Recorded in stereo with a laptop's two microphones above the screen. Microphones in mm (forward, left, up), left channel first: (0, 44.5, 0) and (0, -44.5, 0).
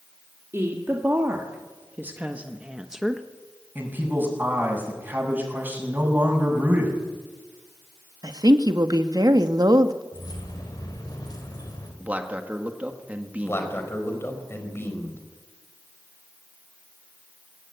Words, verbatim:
Eat the bark, his cousin answered. In people's eyes, the cabbage question no longer brooded. I think you will be very loath. Black Doctor looked up and beamed. Black Doctor looked up and beamed.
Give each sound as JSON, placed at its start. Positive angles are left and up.
{"t": 0.5, "sound": "a woman speaking", "side_deg": -30, "distance_m": 2.0}
{"t": 3.8, "sound": "a man speaking", "side_deg": -25, "distance_m": 6.0}
{"t": 8.2, "sound": "a woman speaking", "side_deg": -45, "distance_m": 1.2}
{"t": 10.1, "sound": "keys jangling", "side_deg": 50, "distance_m": 3.5}
{"t": 12.0, "sound": "a man speaking", "side_deg": -15, "distance_m": 1.6}
{"t": 13.4, "sound": "a man speaking", "side_deg": 30, "distance_m": 4.0}